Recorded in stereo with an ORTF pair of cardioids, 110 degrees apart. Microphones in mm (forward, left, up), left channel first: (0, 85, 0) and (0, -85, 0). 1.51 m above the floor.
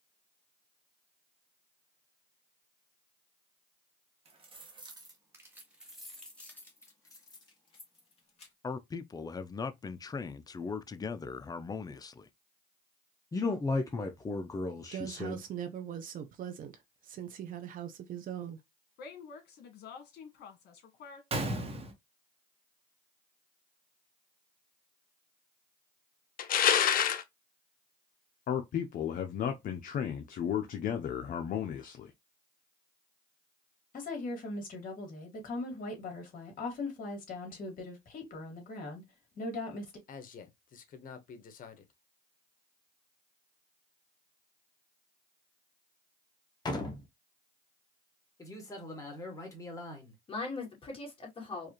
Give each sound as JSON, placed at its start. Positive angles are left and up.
{"t": 4.2, "sound": "keys jangling", "azimuth_deg": -35, "distance_m": 1.7}
{"t": 8.6, "sound": "a man speaking", "azimuth_deg": 25, "distance_m": 0.5}
{"t": 13.3, "sound": "a man speaking", "azimuth_deg": 20, "distance_m": 0.6}
{"t": 14.9, "sound": "a woman speaking", "azimuth_deg": -55, "distance_m": 0.7}
{"t": 19.0, "sound": "a woman speaking", "azimuth_deg": 70, "distance_m": 1.8}
{"t": 21.3, "sound": "a gunshot", "azimuth_deg": -35, "distance_m": 1.2}
{"t": 26.4, "sound": "crushing", "azimuth_deg": 55, "distance_m": 0.6}
{"t": 28.5, "sound": "a man speaking", "azimuth_deg": 50, "distance_m": 0.6}
{"t": 33.9, "sound": "a woman speaking", "azimuth_deg": 55, "distance_m": 2.5}
{"t": 40.1, "sound": "a man speaking", "azimuth_deg": 55, "distance_m": 1.1}
{"t": 46.6, "sound": "a door slam", "azimuth_deg": 25, "distance_m": 1.1}
{"t": 48.4, "sound": "a man speaking", "azimuth_deg": 20, "distance_m": 2.0}
{"t": 50.3, "sound": "a woman speaking", "azimuth_deg": 30, "distance_m": 2.5}